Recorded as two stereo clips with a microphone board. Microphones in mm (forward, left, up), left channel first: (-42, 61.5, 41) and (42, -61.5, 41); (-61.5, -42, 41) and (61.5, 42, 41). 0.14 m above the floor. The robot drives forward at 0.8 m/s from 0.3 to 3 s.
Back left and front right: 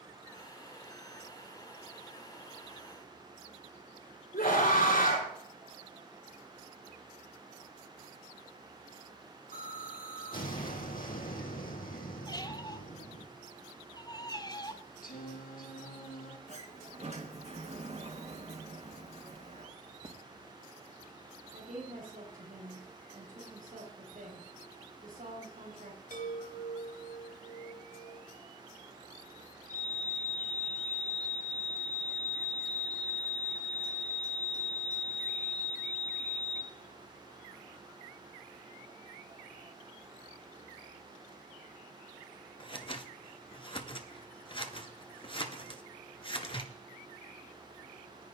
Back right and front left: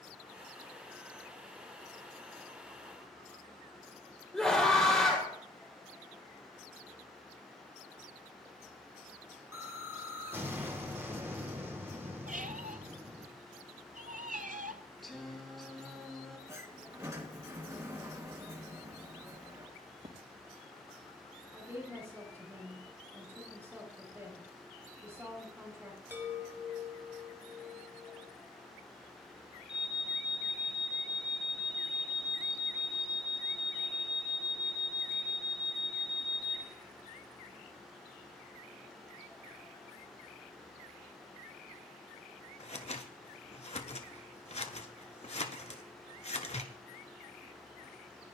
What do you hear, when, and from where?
4.3 s a scream: 125° left, 5.5 m
9.5 s an explosion: 110° left, 3 m
12.3 s a squeak: 60° left, 0.6 m
15.0 s singing: 125° left, 2.5 m
16.5 s a sliding door: 30° right, 2 m
19.8 s a crack: 5° right, 4.5 m
21.5 s a woman speaking: 50° right, 4.5 m
26.1 s a chime: 110° left, 5 m
29.7 s an alarm: 115° left, 6.5 m
42.6 s scissors: 175° left, 1.3 m